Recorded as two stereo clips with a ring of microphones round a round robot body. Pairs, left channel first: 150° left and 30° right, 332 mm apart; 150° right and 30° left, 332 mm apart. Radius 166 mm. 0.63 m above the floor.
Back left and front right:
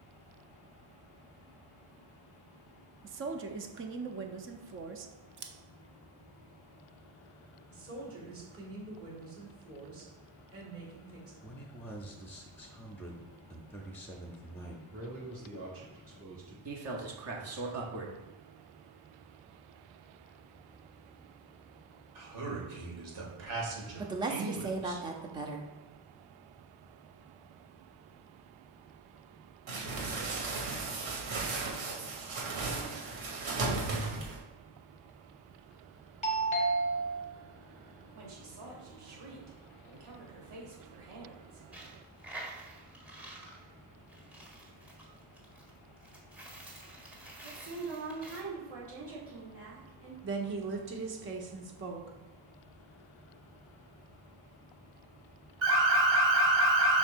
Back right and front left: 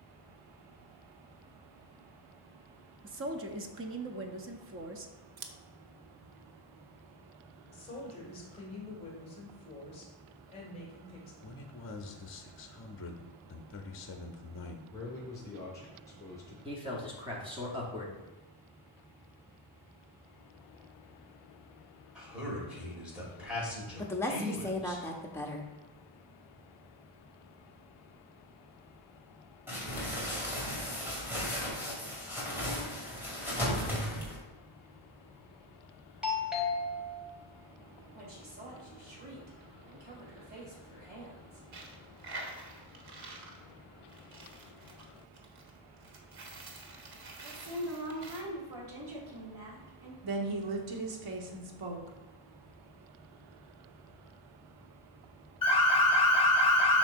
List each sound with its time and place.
3.0 s a woman speaking: straight ahead, 0.7 m
5.4 s scissors: 30° left, 0.8 m
7.7 s a woman speaking: 80° right, 2.5 m
11.4 s a man speaking: 130° right, 0.7 m
14.9 s a man speaking: 70° right, 1.5 m
16.6 s a man speaking: 40° right, 1.4 m
22.1 s a man speaking: 55° right, 2.5 m
24.0 s a woman speaking: 80° right, 0.7 m
29.7 s crumpling: 55° right, 2 m
36.2 s a doorbell: 115° left, 1.1 m
38.1 s a woman speaking: 35° right, 3 m
41.7 s a dropped coin: 55° left, 1.1 m
47.4 s a woman speaking: 15° left, 1.9 m
50.2 s a woman speaking: 25° left, 1.2 m
55.6 s an alarm: 75° right, 2.5 m